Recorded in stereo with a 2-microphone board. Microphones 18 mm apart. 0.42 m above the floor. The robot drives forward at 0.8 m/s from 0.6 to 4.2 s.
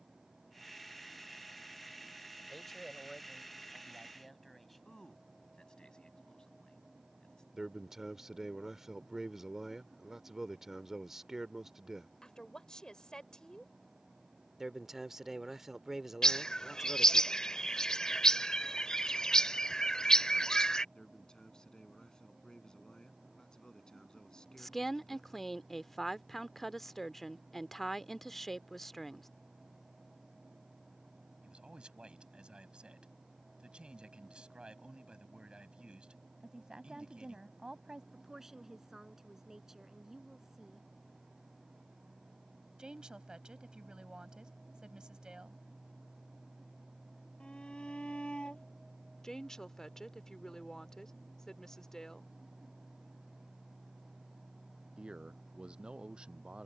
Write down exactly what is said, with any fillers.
Nature and origin of the idea of duration. Ooh, said Stacy explosively. There have been times today when I felt brave as a lion, and lots of other times I was scared most to death. After what she has said to you? There have been times today when I felt brave as a lion, and lots of other times. There have been times today when I felt brave as a lion, and lots of other times I was scared. Skin and clean a five-pound cut of sturgeon and tie into shape with strings. He was always white, as I have said. The change I can describe only by the word I have used. As he sat down to dinner, all present proportion his song to his nature, and you will see. Jane shall fetch it, if you really want it, said Missus Dale. Jane shall fetch it, if you really want it, said Missus Dale. Here was no ocean bottom.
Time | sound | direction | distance
2.5 | a man speaking | 5° left (ahead or behind) | ?
4.8 | a man speaking | 40° left (ahead or behind) | ?
7.5 | a man speaking | 25° right (ahead or behind) | ?
12.2 | a woman speaking | 45° left (ahead or behind) | ?
14.6 | a man speaking | 25° right (ahead or behind) | ?
16.2 | a bird | 45° left (ahead or behind) | ?
20.9 | a man speaking | 35° left (ahead or behind) | ?
24.6 | a woman speaking | 15° left (ahead or behind) | ?
31.4 | a man speaking | 70° right (ahead or behind) | ?
36.4 | a woman speaking | 35° right (ahead or behind) | ?
38.1 | a woman speaking | 15° right (ahead or behind) | ?
42.8 | a woman speaking | 50° right (ahead or behind) | ?
47.4 | a shout | 80° left | ?
49.2 | a woman speaking | 30° left (ahead or behind) | ?
55.0 | a man speaking | 70° right (ahead or behind) | ?